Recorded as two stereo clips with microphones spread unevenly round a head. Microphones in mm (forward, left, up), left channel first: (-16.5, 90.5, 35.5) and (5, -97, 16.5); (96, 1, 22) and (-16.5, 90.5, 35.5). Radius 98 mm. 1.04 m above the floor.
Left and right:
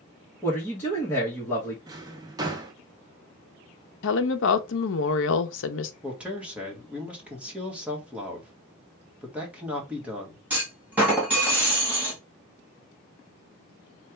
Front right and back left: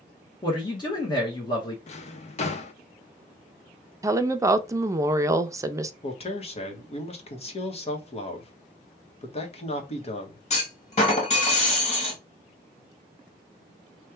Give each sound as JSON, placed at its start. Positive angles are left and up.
{"t": 0.4, "sound": "a man speaking", "azimuth_deg": 15, "distance_m": 1.3}
{"t": 1.9, "sound": "a drawer", "azimuth_deg": -15, "distance_m": 0.6}
{"t": 4.0, "sound": "a woman speaking", "azimuth_deg": 70, "distance_m": 0.6}
{"t": 6.0, "sound": "a man speaking", "azimuth_deg": 0, "distance_m": 1.3}
{"t": 10.5, "sound": "a clunk", "azimuth_deg": -5, "distance_m": 2.0}